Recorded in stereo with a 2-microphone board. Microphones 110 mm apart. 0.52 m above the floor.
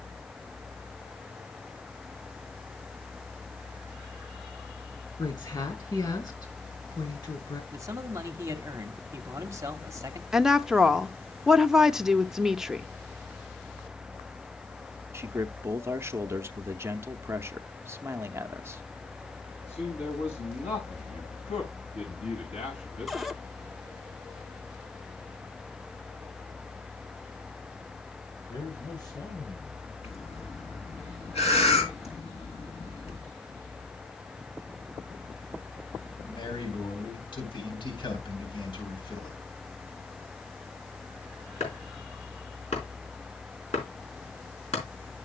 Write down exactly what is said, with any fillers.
Greg's hat? He asked, pointing to a brick. With some of the money he had earned, he bought himself a second... And after all, what have I to do with Dmitri? She gripped both our shoulders with a gentle pressure, smiling at us. Soon there was nothing you cooked didn't need a dash of it. Where's my son? Mary roared, took the empty cup and began to refill it.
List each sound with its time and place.
5.2 s a woman speaking: 40° left (ahead or behind), 4 m
7.7 s a man speaking: 30° right (ahead or behind), 0.9 m
10.3 s a woman speaking: 5° right (ahead or behind), 0.6 m
15.1 s a man speaking: 25° right (ahead or behind), 0.7 m
19.6 s a man speaking: 75° left (ahead or behind), 5 m
23.1 s a cupboard door: centre (ahead or behind), 0.7 m
28.5 s a man speaking: 40° left (ahead or behind), 7 m
30.0 s breathing: 65° left (ahead or behind), 3 m
36.2 s a man speaking: 45° left (ahead or behind), 3.5 m
41.6 s chopping: 75° left (ahead or behind), 4.5 m